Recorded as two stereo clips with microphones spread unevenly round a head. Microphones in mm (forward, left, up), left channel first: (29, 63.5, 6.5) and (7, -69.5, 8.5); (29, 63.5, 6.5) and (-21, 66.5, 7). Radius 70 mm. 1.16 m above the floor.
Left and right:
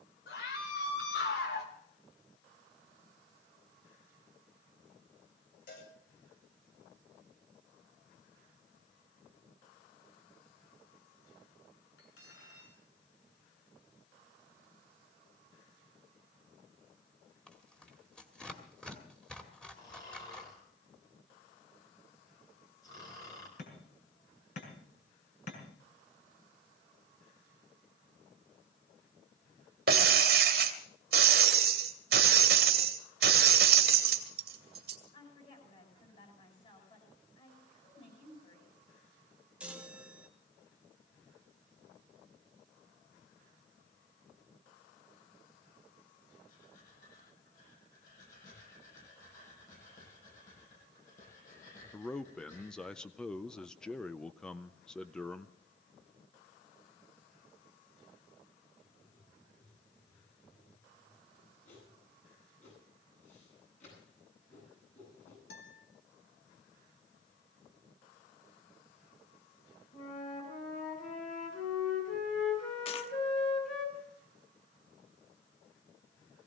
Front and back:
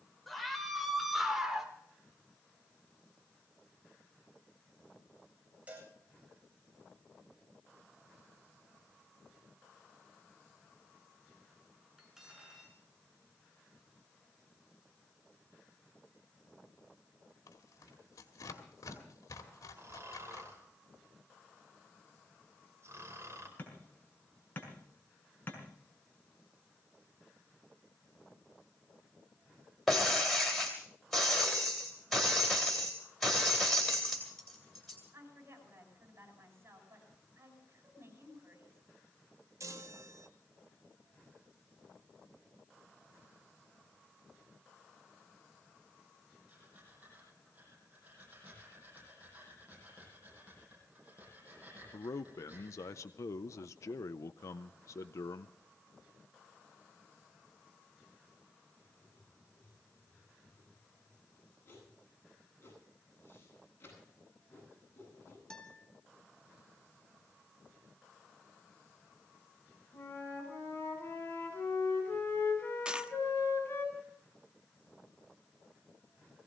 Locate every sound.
0.3 s a scream: 85° left, 5 m; by 1.7 s 100° left, 4 m
5.7 s a cowbell: 115° left, 8.5 m
12.0 s cutlery clinking: 95° left, 8.5 m
17.5 s tearing paper: 5° right, 2 m
19.8 s snoring: 145° left, 4 m
23.6 s hammering: 50° left, 5.5 m
29.9 s breaking glass: 95° right, 2.0 m
35.1 s a woman speaking: 135° left, 8.5 m
39.6 s a chime: straight behind, 1.3 m
46.5 s breathing: 120° left, 9.5 m
51.9 s a man speaking: 5° right, 0.5 m
58.8 s writing: 45° left, 10 m
65.5 s a guitar: 75° left, 2 m
69.9 s a flute: 50° left, 7.5 m
72.8 s a dropped coin: 110° left, 0.8 m